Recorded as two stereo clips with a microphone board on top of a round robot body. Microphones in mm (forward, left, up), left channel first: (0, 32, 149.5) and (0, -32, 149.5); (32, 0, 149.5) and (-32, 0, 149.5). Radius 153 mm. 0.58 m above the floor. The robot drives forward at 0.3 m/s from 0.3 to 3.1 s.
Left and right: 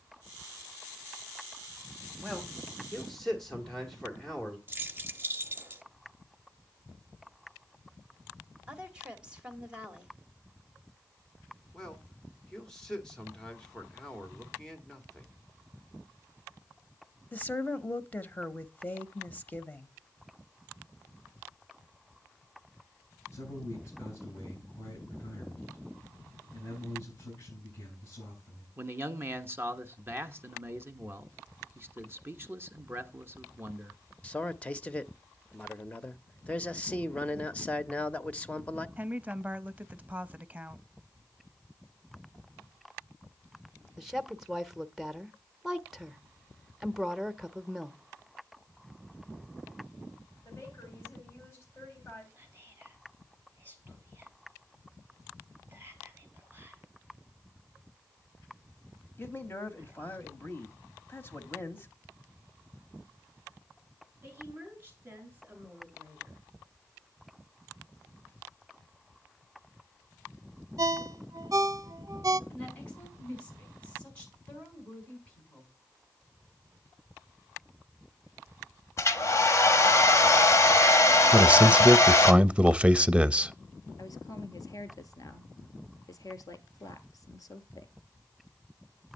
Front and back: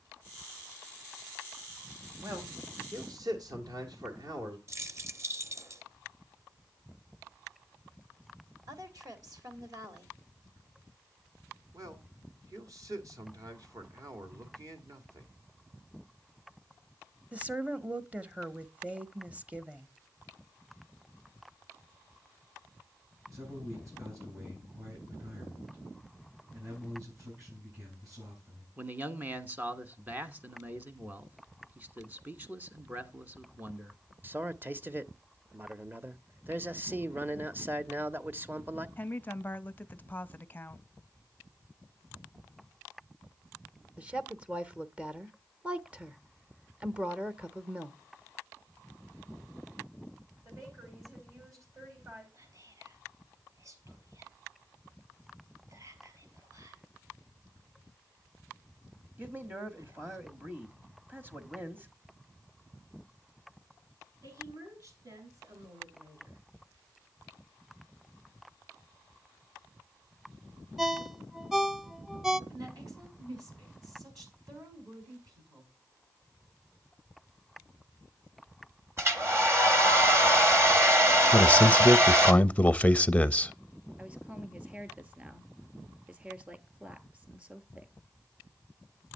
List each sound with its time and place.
2.2 s a man speaking: 170° left, 1.8 m; by 4.6 s 175° left, 2 m
4.7 s keys jangling: 140° right, 1.0 m
8.7 s a woman speaking: 165° right, 2.5 m
11.7 s a man speaking: 170° left, 1.9 m
17.3 s a woman speaking: 130° left, 1.2 m
23.3 s a man speaking: 145° left, 8 m
28.8 s a man speaking: 130° right, 1.4 m
34.2 s a man speaking: 145° left, 0.9 m
39.0 s a woman speaking: 40° right, 0.8 m
44.0 s a woman speaking: 165° right, 1.0 m
50.5 s a woman speaking: 145° left, 9 m
52.3 s whispering: 145° right, 5.5 m
59.2 s a man speaking: 130° left, 1.7 m
64.2 s a woman speaking: 150° right, 5.5 m
70.8 s a ringtone: 95° right, 0.6 m
72.5 s a woman speaking: 160° left, 6.5 m
79.0 s a hair dryer: 135° left, 1.6 m
81.3 s a man speaking: 40° right, 0.7 m
84.0 s a woman speaking: 115° left, 1.9 m